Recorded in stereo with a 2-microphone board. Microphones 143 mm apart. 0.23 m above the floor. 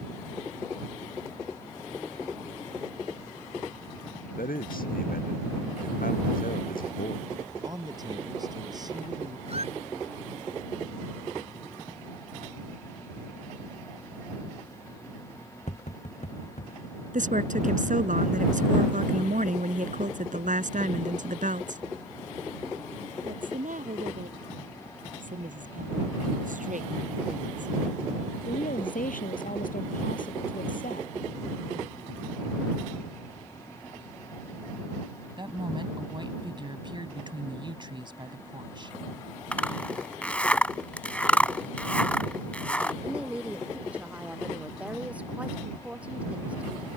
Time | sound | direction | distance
4.3 | a man speaking | 85° left | ?
7.6 | a man speaking | 25° right (ahead or behind) | ?
9.5 | a squeak | 45° right (ahead or behind) | ?
15.7 | tapping | 55° left (ahead or behind) | ?
17.1 | a woman speaking | 65° right (ahead or behind) | ?
23.2 | a woman speaking | 65° right (ahead or behind) | ?
28.4 | a woman speaking | 70° left (ahead or behind) | ?
35.4 | a woman speaking | 35° right (ahead or behind) | ?
39.5 | a zipper | 10° left (ahead or behind) | ?
43.0 | a woman speaking | 10° right (ahead or behind) | ?